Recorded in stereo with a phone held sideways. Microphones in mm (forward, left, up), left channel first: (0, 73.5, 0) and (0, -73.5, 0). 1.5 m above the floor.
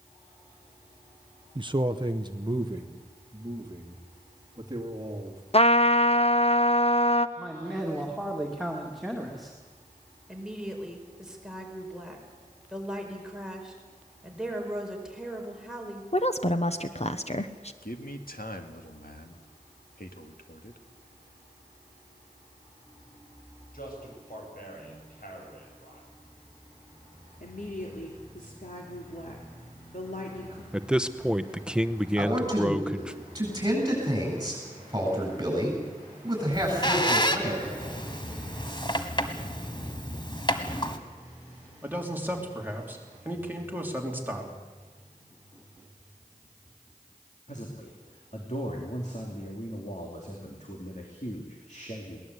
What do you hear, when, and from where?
1.6 s a man speaking: 35° right (ahead or behind), 0.6 m; by 5.4 s 25° right (ahead or behind), 3 m
5.5 s a trumpet: 45° left (ahead or behind), 0.6 m
7.4 s a man speaking: centre (ahead or behind), 2 m
10.3 s a woman speaking: 5° right (ahead or behind), 4.5 m
16.1 s a woman speaking: 45° left (ahead or behind), 0.8 m
17.8 s a man speaking: 80° left, 2 m
23.7 s a man speaking: 75° left (ahead or behind), 7.5 m
27.4 s a woman speaking: 65° left (ahead or behind), 3 m
30.7 s a man speaking: 5° right (ahead or behind), 0.9 m
32.2 s a man speaking: 25° right (ahead or behind), 8.5 m
36.5 s a squeak: 35° left (ahead or behind), 1.6 m
41.8 s a man speaking: 15° right (ahead or behind), 3.5 m
47.5 s a man speaking: 55° left (ahead or behind), 3 m